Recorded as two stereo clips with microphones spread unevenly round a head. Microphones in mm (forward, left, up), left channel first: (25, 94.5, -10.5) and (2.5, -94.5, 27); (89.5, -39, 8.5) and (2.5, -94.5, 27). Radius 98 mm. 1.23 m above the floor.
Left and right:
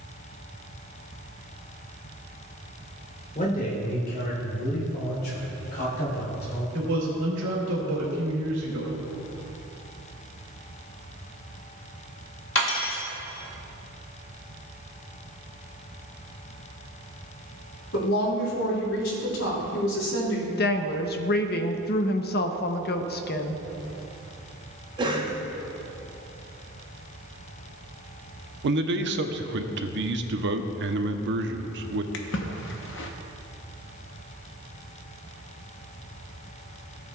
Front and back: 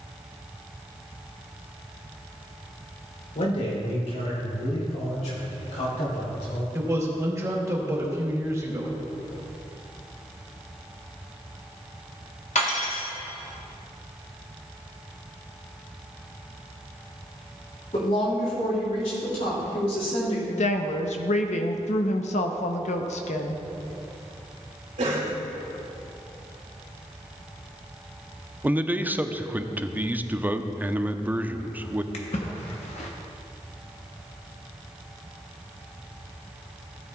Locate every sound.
3.4 s a man speaking: 30° left, 2.5 m; by 6.6 s 50° left, 6.5 m
6.7 s a man speaking: 90° right, 2.5 m
12.6 s cutlery clinking: 60° left, 1.7 m
17.9 s a woman speaking: 70° left, 3.5 m
20.6 s a woman speaking: 45° left, 0.6 m
25.0 s a cough: 165° right, 2.0 m
28.6 s a man speaking: 70° right, 0.7 m
32.1 s a splash: 65° left, 0.9 m